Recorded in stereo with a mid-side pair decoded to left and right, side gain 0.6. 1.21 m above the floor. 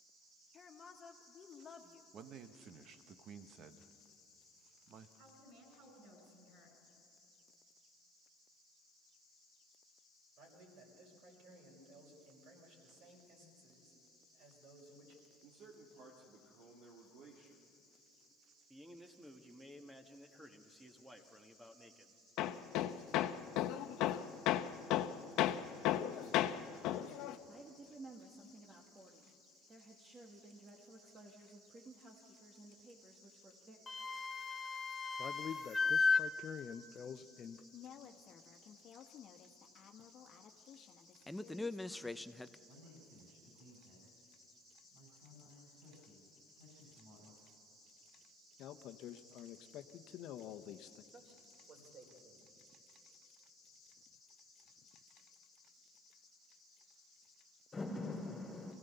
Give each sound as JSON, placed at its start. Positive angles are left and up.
{"t": 0.5, "sound": "a woman speaking", "azimuth_deg": 30, "distance_m": 1.8}
{"t": 2.1, "sound": "a man speaking", "azimuth_deg": -55, "distance_m": 1.1}
{"t": 5.2, "sound": "a woman speaking", "azimuth_deg": -70, "distance_m": 8.0}
{"t": 10.4, "sound": "a man speaking", "azimuth_deg": -65, "distance_m": 6.0}
{"t": 15.4, "sound": "a man speaking", "azimuth_deg": -70, "distance_m": 2.5}
{"t": 18.7, "sound": "a man speaking", "azimuth_deg": -15, "distance_m": 1.7}
{"t": 22.4, "sound": "hammering", "azimuth_deg": 65, "distance_m": 0.8}
{"t": 27.5, "sound": "a woman speaking", "azimuth_deg": -35, "distance_m": 1.8}
{"t": 33.9, "sound": "a flute", "azimuth_deg": 15, "distance_m": 1.2}
{"t": 35.2, "sound": "a man speaking", "azimuth_deg": 35, "distance_m": 0.7}
{"t": 37.7, "sound": "a woman speaking", "azimuth_deg": 45, "distance_m": 1.3}
{"t": 41.3, "sound": "a man speaking", "azimuth_deg": 0, "distance_m": 0.6}
{"t": 42.7, "sound": "a man speaking", "azimuth_deg": -70, "distance_m": 7.5}
{"t": 48.6, "sound": "a man speaking", "azimuth_deg": 60, "distance_m": 1.0}
{"t": 51.1, "sound": "a man speaking", "azimuth_deg": -50, "distance_m": 4.5}
{"t": 57.7, "sound": "a door slam", "azimuth_deg": 20, "distance_m": 3.5}